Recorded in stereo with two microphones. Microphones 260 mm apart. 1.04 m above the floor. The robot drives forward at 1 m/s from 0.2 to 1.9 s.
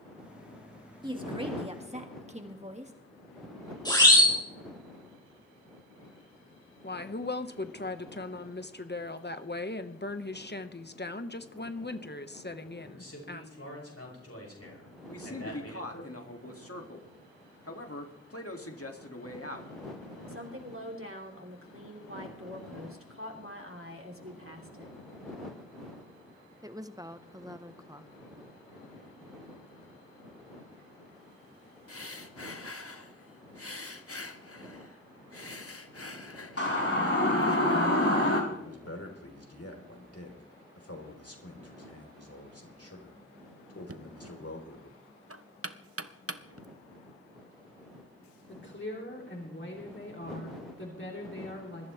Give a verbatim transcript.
He is greatly upset, came the voice. Why, who else would try to turn on Mister Darrell that way and burn his shanties down just when winter is setting in? Simply Florence Mountjoy's hair. We seem to be caught in a hopeless circle. However, Plato suggested a way out. Something low down on the clean white doorpost caught my eye as we passed it. It was about eleven o'clock. Clearer and whiter they are, the better they are likely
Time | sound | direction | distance
1.0 | a woman speaking | 20° right (ahead or behind) | 2.5 m
3.9 | a siren | 15° left (ahead or behind) | 7.5 m
6.8 | a woman speaking | 45° left (ahead or behind) | 1.1 m
12.8 | a man speaking | 80° left | 6.5 m
15.1 | a man speaking | 70° left (ahead or behind) | 2 m
20.3 | a woman speaking | 60° right (ahead or behind) | 3 m
26.6 | a woman speaking | 15° right (ahead or behind) | 0.8 m
31.9 | breathing | 65° left (ahead or behind) | 1.1 m
36.6 | a siren | 65° left (ahead or behind) | 4 m
38.5 | a man speaking | 75° left (ahead or behind) | 3 m
43.9 | knocking | 70° right (ahead or behind) | 0.7 m
48.5 | a woman speaking | 50° left (ahead or behind) | 2.5 m